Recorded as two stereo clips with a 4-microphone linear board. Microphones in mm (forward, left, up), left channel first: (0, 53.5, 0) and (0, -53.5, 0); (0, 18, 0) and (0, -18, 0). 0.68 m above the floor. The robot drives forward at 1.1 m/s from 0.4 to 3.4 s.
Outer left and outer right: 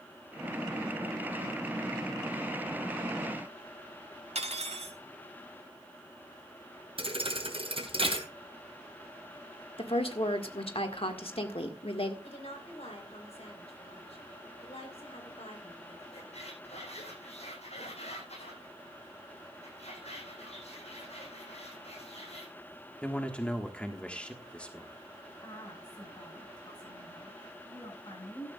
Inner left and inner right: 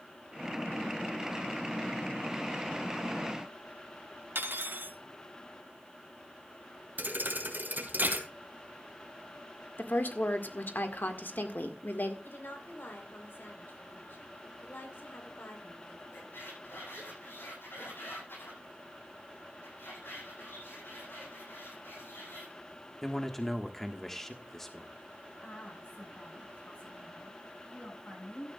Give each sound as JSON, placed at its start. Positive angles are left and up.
{"t": 4.3, "sound": "cutlery clinking", "side_deg": -85, "distance_m": 2.0}
{"t": 7.0, "sound": "a thud", "side_deg": -60, "distance_m": 1.8}
{"t": 9.8, "sound": "a woman speaking", "side_deg": 60, "distance_m": 1.7}
{"t": 12.2, "sound": "a woman speaking", "side_deg": 70, "distance_m": 3.5}
{"t": 16.1, "sound": "a squeak", "side_deg": 85, "distance_m": 9.5}
{"t": 23.0, "sound": "a man speaking", "side_deg": 10, "distance_m": 1.3}
{"t": 25.4, "sound": "a woman speaking", "side_deg": 40, "distance_m": 8.5}